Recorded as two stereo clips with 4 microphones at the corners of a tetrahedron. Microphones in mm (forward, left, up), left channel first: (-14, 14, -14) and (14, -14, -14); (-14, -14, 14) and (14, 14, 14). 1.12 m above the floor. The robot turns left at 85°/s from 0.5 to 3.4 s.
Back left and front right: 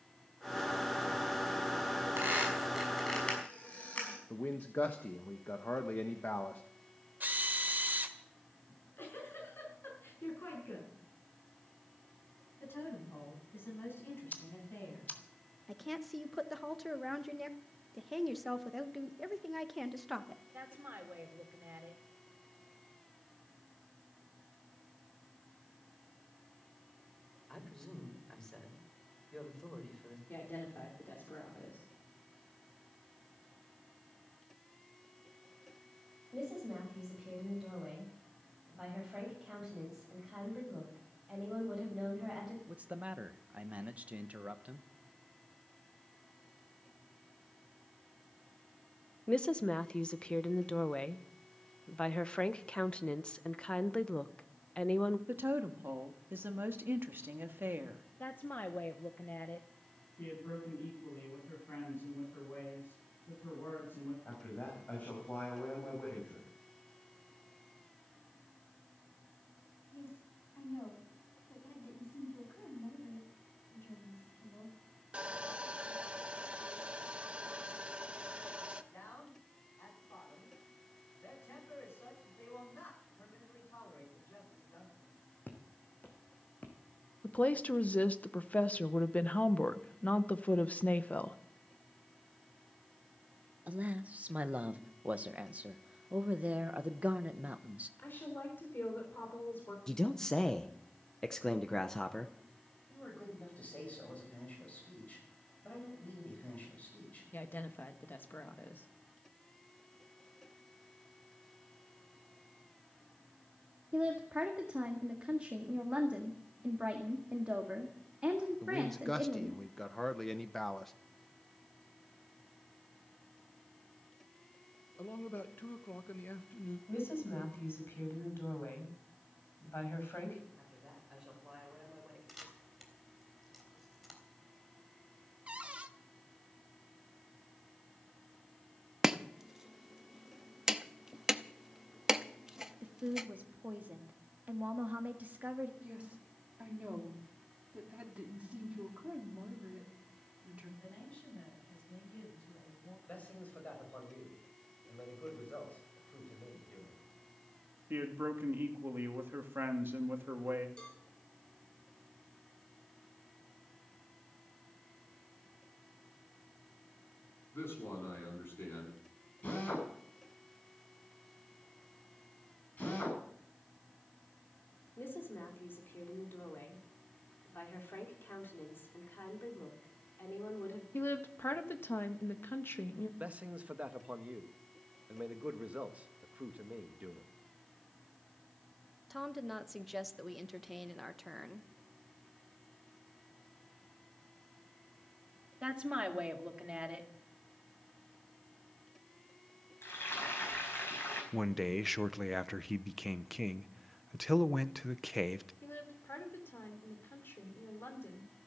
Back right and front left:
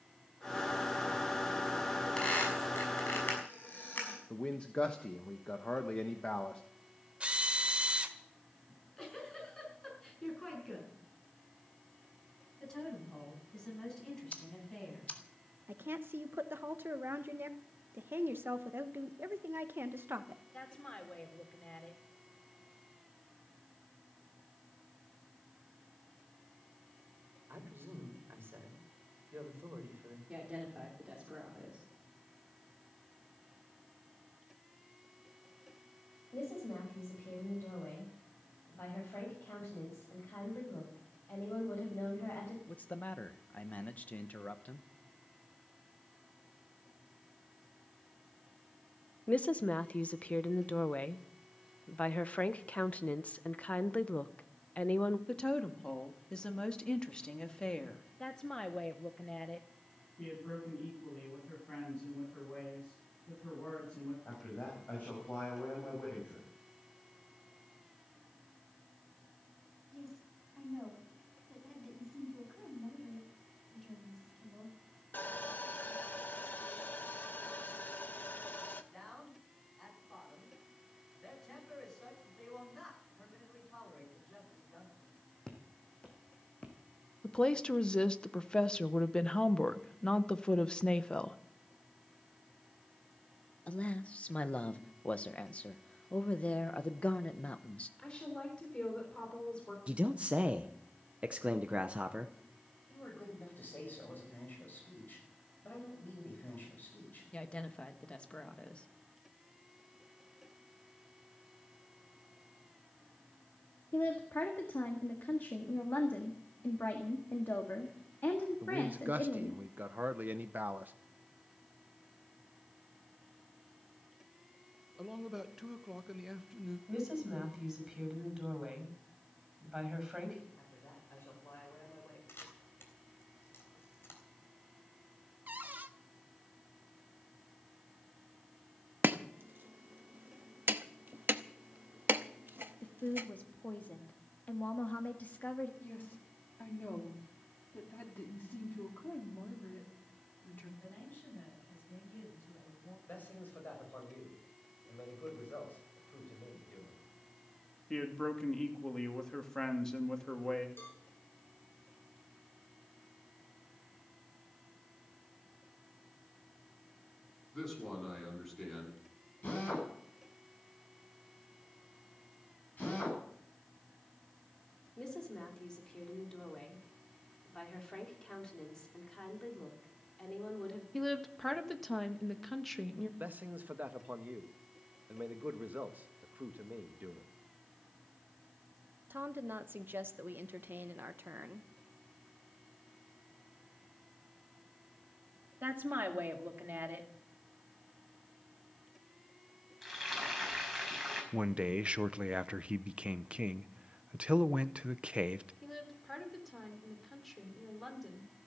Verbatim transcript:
The wind's gusty and we've got hardly any ballast. You're quite good. The totem pole is the most interesting affair. I can't see you put the halter around your neck to hang yourself without doing everything I can to stop it. That's my way of looking at it. I presume, I said, you have authority for... He identified the desperados. Missus Matthews appeared in the doorway. By her frank countenance and kindly look, anyone would have known her at a... What's the matter? I managed to interrupt him. Missus Matthews appeared in the doorway. By her frank countenance and kindly look, anyone... The totem pole is the most interesting affair. That's my way of looking at it. She had broken equally with her friends and with her ways, with her words and with... After that, I shall fly away on my wedding trip. Yes, I know, but that didn't seem to occur in another way, returned Missus Kimball. Down at the bottom, their temper is such that they will not permanently tolerate the justice done to them. The place to resist the professor would have been Hamburg, not the foot of Snaefell. Alas, my love, was her answer. Over there are the Garnet Mountains. I should like to feel that Papa was working... You don't say, exclaimed the grasshopper. You were good enough to say so as a finish of a speech, but I don't really finish a speech. He identified the desperados. He lived part of the time in the country near London, in Brighton, in Dover, and in the France and gusty, Italy. And we've got hardly any ballast. Along about two o'clock in the afternoon... Missus Matthews appeared in the doorway. By her frank... After that, I shall fly away on my way. The food was poisoned, and while Mohammed discovered... Yes, I know, but that didn't seem to occur in Margaret. Returned. The name Shemek has been given to a woman. Blessings for that upon you. And many good results accrue to me, dear. She had broken equally with her friends and with her way. This one I understand. Missus Matthews appeared in the doorway. By her frank countenance and kindly look, anyone would have... He lived part of the time in the country near... Blessings for that upon you. And may the good results accrue to me, Duna. Tom did not suggest that we entertain in our turn. That's my way of looking at it. One day, shortly after he became king, Attila went to the cave. He lived part of the time in the country near London.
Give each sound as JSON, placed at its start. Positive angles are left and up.
{"t": 2.2, "sound": "a squeak", "azimuth_deg": -65, "distance_m": 6.0}
{"t": 4.3, "sound": "a man speaking", "azimuth_deg": 165, "distance_m": 1.1}
{"t": 7.2, "sound": "a drill", "azimuth_deg": -10, "distance_m": 1.7}
{"t": 8.7, "sound": "a giggle", "azimuth_deg": 155, "distance_m": 6.5}
{"t": 12.6, "sound": "a woman speaking", "azimuth_deg": 155, "distance_m": 10.0}
{"t": 14.3, "sound": "ticking", "azimuth_deg": 180, "distance_m": 1.8}
{"t": 15.7, "sound": "a woman speaking", "azimuth_deg": 45, "distance_m": 1.1}
{"t": 20.5, "sound": "a woman speaking", "azimuth_deg": -75, "distance_m": 3.0}
{"t": 27.5, "sound": "a man speaking", "azimuth_deg": 65, "distance_m": 4.0}
{"t": 30.3, "sound": "a woman speaking", "azimuth_deg": 110, "distance_m": 3.5}
{"t": 36.3, "sound": "a woman speaking", "azimuth_deg": -130, "distance_m": 6.0}
{"t": 42.7, "sound": "a man speaking", "azimuth_deg": -90, "distance_m": 0.9}
{"t": 49.3, "sound": "a woman speaking", "azimuth_deg": -170, "distance_m": 0.8}
{"t": 55.3, "sound": "a woman speaking", "azimuth_deg": -65, "distance_m": 1.4}
{"t": 58.2, "sound": "a woman speaking", "azimuth_deg": 155, "distance_m": 0.8}
{"t": 60.2, "sound": "a man speaking", "azimuth_deg": 170, "distance_m": 8.0}
{"t": 64.2, "sound": "a man speaking", "azimuth_deg": 180, "distance_m": 5.5}
{"t": 69.9, "sound": "a woman speaking", "azimuth_deg": 140, "distance_m": 7.0}
{"t": 75.1, "sound": "sawing", "azimuth_deg": -100, "distance_m": 0.9}
{"t": 78.9, "sound": "a man speaking", "azimuth_deg": 150, "distance_m": 10.0}
{"t": 85.5, "sound": "footsteps", "azimuth_deg": 160, "distance_m": 2.0}
{"t": 87.2, "sound": "a woman speaking", "azimuth_deg": 165, "distance_m": 0.8}
{"t": 93.7, "sound": "a man speaking", "azimuth_deg": -85, "distance_m": 1.0}
{"t": 98.0, "sound": "a woman speaking", "azimuth_deg": 165, "distance_m": 3.5}
{"t": 99.9, "sound": "a man speaking", "azimuth_deg": 75, "distance_m": 0.8}
{"t": 102.9, "sound": "a man speaking", "azimuth_deg": -175, "distance_m": 6.0}
{"t": 107.3, "sound": "a woman speaking", "azimuth_deg": 165, "distance_m": 1.4}
{"t": 113.9, "sound": "a woman speaking", "azimuth_deg": -100, "distance_m": 1.8}
{"t": 118.6, "sound": "a man speaking", "azimuth_deg": 55, "distance_m": 0.7}
{"t": 125.0, "sound": "a man speaking", "azimuth_deg": 125, "distance_m": 1.2}
{"t": 126.9, "sound": "a woman speaking", "azimuth_deg": 125, "distance_m": 6.0}
{"t": 130.6, "sound": "a man speaking", "azimuth_deg": -115, "distance_m": 6.0}
{"t": 132.3, "sound": "a camera shutter", "azimuth_deg": -130, "distance_m": 3.5}
{"t": 135.5, "sound": "a cupboard door", "azimuth_deg": 10, "distance_m": 0.9}
{"t": 139.0, "sound": "chopping", "azimuth_deg": 30, "distance_m": 0.8}
{"t": 142.8, "sound": "a woman speaking", "azimuth_deg": -85, "distance_m": 1.5}
{"t": 145.8, "sound": "a woman speaking", "azimuth_deg": -100, "distance_m": 3.0}
{"t": 150.8, "sound": "a woman speaking", "azimuth_deg": -170, "distance_m": 8.5}
{"t": 153.1, "sound": "a man speaking", "azimuth_deg": -175, "distance_m": 6.0}
{"t": 157.9, "sound": "a man speaking", "azimuth_deg": -60, "distance_m": 2.0}
{"t": 160.8, "sound": "a cowbell", "azimuth_deg": -155, "distance_m": 4.0}
{"t": 167.5, "sound": "a man speaking", "azimuth_deg": 145, "distance_m": 8.5}
{"t": 169.4, "sound": "a drill", "azimuth_deg": -175, "distance_m": 9.5}
{"t": 175.0, "sound": "a woman speaking", "azimuth_deg": 155, "distance_m": 3.5}
{"t": 180.9, "sound": "a woman speaking", "azimuth_deg": 140, "distance_m": 1.4}
{"t": 183.2, "sound": "a man speaking", "azimuth_deg": 5, "distance_m": 1.2}
{"t": 189.1, "sound": "a woman speaking", "azimuth_deg": 45, "distance_m": 1.1}
{"t": 195.6, "sound": "a woman speaking", "azimuth_deg": 15, "distance_m": 1.9}
{"t": 199.8, "sound": "frying", "azimuth_deg": 140, "distance_m": 6.0}
{"t": 201.3, "sound": "a man speaking", "azimuth_deg": 40, "distance_m": 0.5}
{"t": 205.6, "sound": "a woman speaking", "azimuth_deg": 135, "distance_m": 3.0}